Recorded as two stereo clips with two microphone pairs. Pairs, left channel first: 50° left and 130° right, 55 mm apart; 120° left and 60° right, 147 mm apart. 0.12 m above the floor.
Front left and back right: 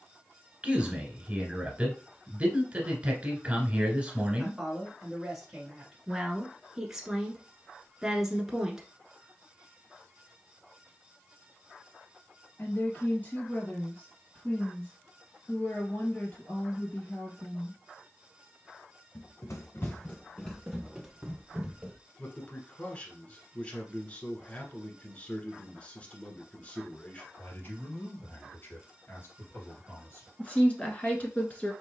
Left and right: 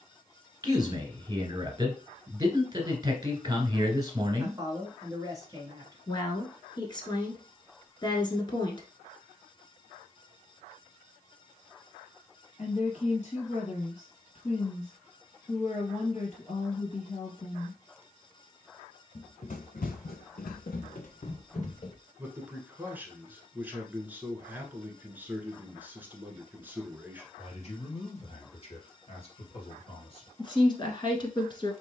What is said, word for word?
"Excuse me," he interrupted. "Didn't the detective come here this morning?" I followed, and the rest came after. "Well," he explained, "that isn't the point." And there came two brothers, twins, who were a wonder to all who beheld them. But the precautions which have been so happily concerted in the system under consideration. "Why did you remove the handkerchief?" asked the puzzled Thomas. "It seems the height of absurdity.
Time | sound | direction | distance
0.6 | a man speaking | 90° right | 1.5 m
4.4 | a man speaking | 55° right | 1.4 m
6.1 | a woman speaking | 155° left | 1.3 m
12.6 | a woman speaking | 100° left | 2.5 m
19.1 | running footsteps | 75° left | 0.8 m
22.2 | a man speaking | 5° left | 1.2 m
27.4 | a man speaking | 85° left | 3 m
30.4 | a woman speaking | 95° left | 1.3 m